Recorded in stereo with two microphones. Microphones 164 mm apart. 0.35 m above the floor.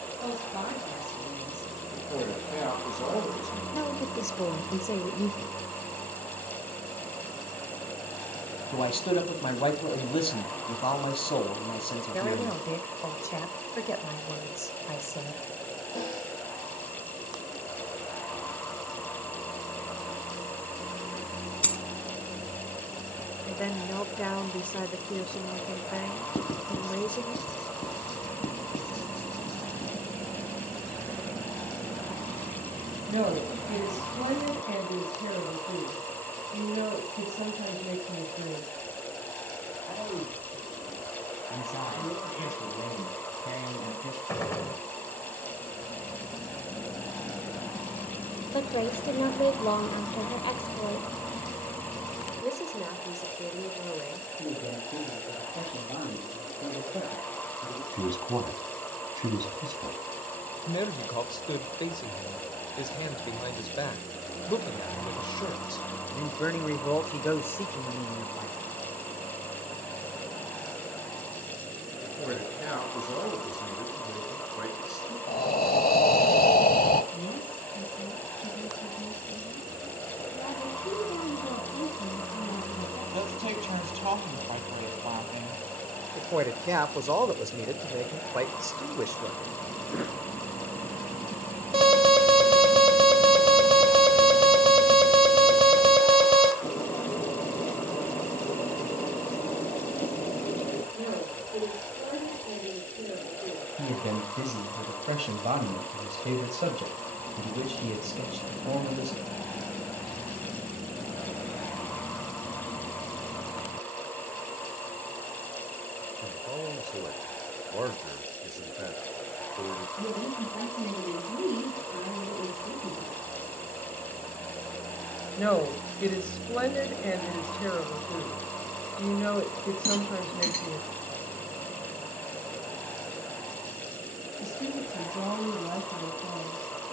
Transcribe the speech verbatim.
Both podcast hearings. Well, the payoff is over, isn't it? Now look at this board and say what you think. So I stood up with my rifle and listened with all my soul and my sense of Very well, Dick, old chap. Forget my words, I said. And then knelt down beside the fearsome-looking thing, and raising it, No, it is splendid and it is terrible too. And you know, it sometimes makes me afraid. Hey! Inside, Mister Wayne, carrying a fish tank. But Grace did not live long after her exploit. Missus Matthews appeared in the doorway. She was very busy with a fresh environment and filled equipment. She was quiet. She was peaceful. Nervnikov stood facing him, his hands behind his back, looking at him with assurance. In burning revolt, he goes seeking the meaning of life. Boy, the payoff was all that was needed to make him quite extinct. Yes, I said, gently taking his hand. While the two men were thinking on their way. Let's take turns talking, cried Grace, laughing. The quite a cap was all that was needed to make him quite distinguished looking. He had been busy with a fresh embodiment of his favorite subject, into which he had sketched the form of his... In hollow intellect, larger is in fact third... If you have anything fascinating indeed, I will at least listen to it. No, it is splendid and it is terrible too. Do you know, it, it sometimes makes me afraid. The students are jolly, likable fellows.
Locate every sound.
0.2 s a woman speaking: 25° right (ahead or behind), 8 m
1.9 s a man speaking: centre (ahead or behind), 7.5 m
3.7 s a woman speaking: 20° left (ahead or behind), 0.9 m
8.7 s a man speaking: 40° left (ahead or behind), 2 m
12.1 s a woman speaking: 20° left (ahead or behind), 1.5 m
15.9 s a snare drum: 25° left (ahead or behind), 4.5 m
21.6 s a dropped coin: 10° left (ahead or behind), 0.7 m
23.5 s a woman speaking: 10° left (ahead or behind), 0.8 m
26.4 s writing: 40° left (ahead or behind), 1.2 m
33.1 s a woman speaking: 50° right (ahead or behind), 2.5 m
39.9 s a man speaking: 10° right (ahead or behind), 9.5 m
41.5 s a man speaking: 20° left (ahead or behind), 3.5 m
44.3 s a gunshot: 20° left (ahead or behind), 0.9 m
48.5 s a woman speaking: 35° left (ahead or behind), 1.1 m
52.4 s a woman speaking: centre (ahead or behind), 1.2 m
54.4 s a man speaking: 20° right (ahead or behind), 6 m
57.9 s a man speaking: 25° right (ahead or behind), 2.5 m
60.7 s a man speaking: 30° left (ahead or behind), 1.1 m
66.1 s a man speaking: 15° left (ahead or behind), 0.8 m
72.0 s a man speaking: 5° right (ahead or behind), 5 m
75.3 s breathing: 75° left (ahead or behind), 0.9 m
77.1 s a woman speaking: 35° left (ahead or behind), 3 m
83.1 s a woman speaking: 40° right (ahead or behind), 2.5 m
86.2 s a man speaking: 20° right (ahead or behind), 0.8 m
89.9 s a thud: centre (ahead or behind), 2 m
91.7 s an alarm: 35° right (ahead or behind), 2.5 m
96.6 s boiling: 15° left (ahead or behind), 6 m
100.9 s a woman speaking: 40° right (ahead or behind), 9.5 m
103.8 s a man speaking: 45° right (ahead or behind), 2 m
116.2 s a man speaking: 20° right (ahead or behind), 0.9 m
120.0 s a woman speaking: 15° right (ahead or behind), 7.5 m
125.4 s a woman speaking: 10° left (ahead or behind), 1.4 m
129.8 s a rattle: 70° right (ahead or behind), 2.0 m
134.4 s a woman speaking: 20° right (ahead or behind), 2.0 m